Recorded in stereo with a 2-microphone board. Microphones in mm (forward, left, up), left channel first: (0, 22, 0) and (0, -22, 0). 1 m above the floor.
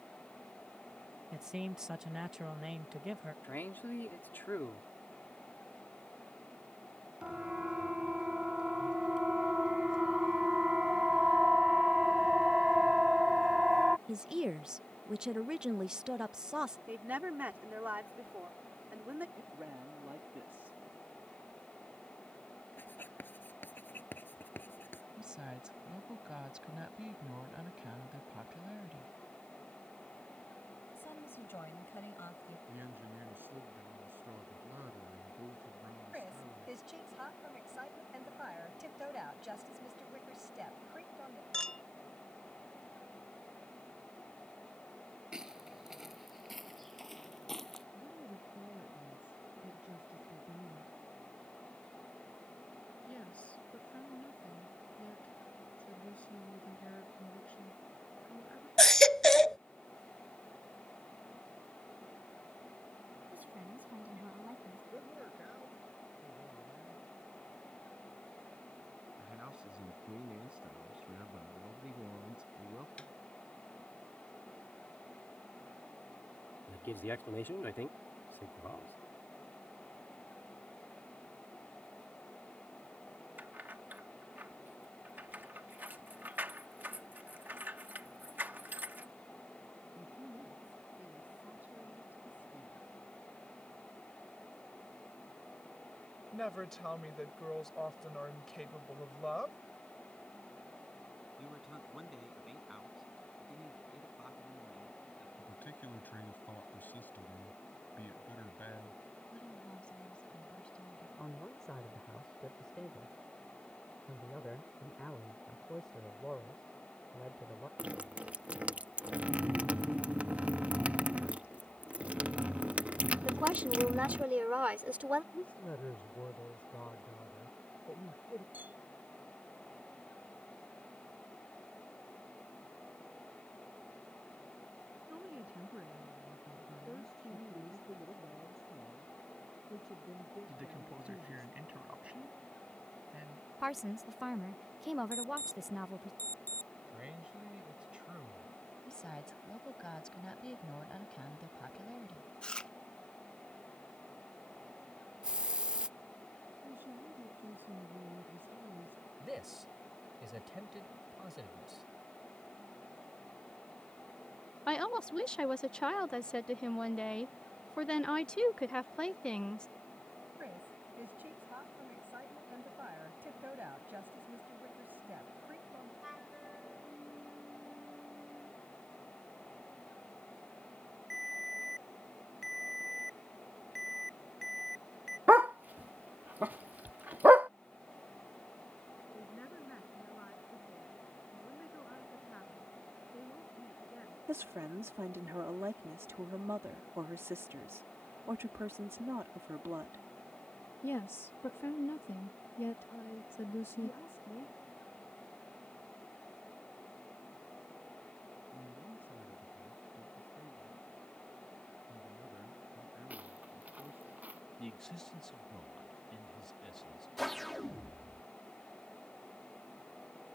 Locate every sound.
1.3 s a man speaking: 15° right (ahead or behind)
3.4 s a man speaking: 45° left (ahead or behind)
7.2 s a siren: 25° right (ahead or behind); by 14.0 s 15° right (ahead or behind)
14.1 s a woman speaking: 15° right (ahead or behind)
16.9 s a woman speaking: 45° right (ahead or behind)
19.4 s a man speaking: 55° right (ahead or behind)
22.8 s writing: 45° left (ahead or behind)
25.2 s a woman speaking: 25° right (ahead or behind)
30.9 s a woman speaking: 55° left (ahead or behind)
32.7 s a man speaking: 55° right (ahead or behind)
36.1 s a woman speaking: 15° right (ahead or behind)
41.5 s a clink: 25° left (ahead or behind)
45.3 s footsteps: 20° right (ahead or behind); by 47.8 s 10° left (ahead or behind)
47.9 s a woman speaking: 30° right (ahead or behind)
53.1 s a woman speaking: 25° left (ahead or behind)
58.8 s a baby crying: 15° left (ahead or behind)
63.3 s a woman speaking: 45° right (ahead or behind)
64.9 s a man speaking: 10° right (ahead or behind)
69.2 s a man speaking: 25° right (ahead or behind)
73.0 s a snare drum: 20° left (ahead or behind)
76.7 s a man speaking: 50° left (ahead or behind)
83.4 s keys jangling: 50° right (ahead or behind)
89.9 s a woman speaking: 45° right (ahead or behind)
96.3 s a woman speaking: 5° left (ahead or behind)
101.4 s a man speaking: 5° right (ahead or behind)
105.4 s a man speaking: 40° left (ahead or behind)
109.3 s a woman speaking: 20° left (ahead or behind)
111.2 s a man speaking: 10° left (ahead or behind)
117.8 s dripping: 30° right (ahead or behind)
123.2 s a woman speaking: 40° right (ahead or behind)
125.3 s a woman speaking: 30° left (ahead or behind)
128.5 s a clink: 45° right (ahead or behind)
135.1 s a woman speaking: 35° right (ahead or behind)
136.8 s a woman speaking: 5° left (ahead or behind)
140.5 s a man speaking: 30° right (ahead or behind)
143.6 s a woman speaking: 5° right (ahead or behind)
145.1 s an alarm: 40° left (ahead or behind)
146.9 s a man speaking: 30° right (ahead or behind)
148.8 s a woman speaking: 15° left (ahead or behind)
152.4 s chewing: 20° left (ahead or behind)
155.2 s a hiss: 20° right (ahead or behind)
156.6 s a woman speaking: 55° right (ahead or behind)
159.2 s a man speaking: 10° right (ahead or behind)
164.7 s a woman speaking: 20° left (ahead or behind)
170.4 s a woman speaking: 50° right (ahead or behind)
176.0 s a flute: 10° right (ahead or behind)
181.1 s a ringtone: 5° right (ahead or behind)
185.3 s a dog barking: 45° right (ahead or behind)
189.1 s a woman speaking: 20° left (ahead or behind)
194.3 s a woman speaking: 75° right (ahead or behind)
200.8 s a woman speaking: 70° left (ahead or behind)
202.9 s a woman speaking: 60° left (ahead or behind)
208.5 s a man speaking: 50° right (ahead or behind)
213.1 s footsteps: 40° right (ahead or behind); by 214.4 s 45° right (ahead or behind)
214.6 s a man speaking: 10° left (ahead or behind)
217.2 s a whoosh: centre (ahead or behind)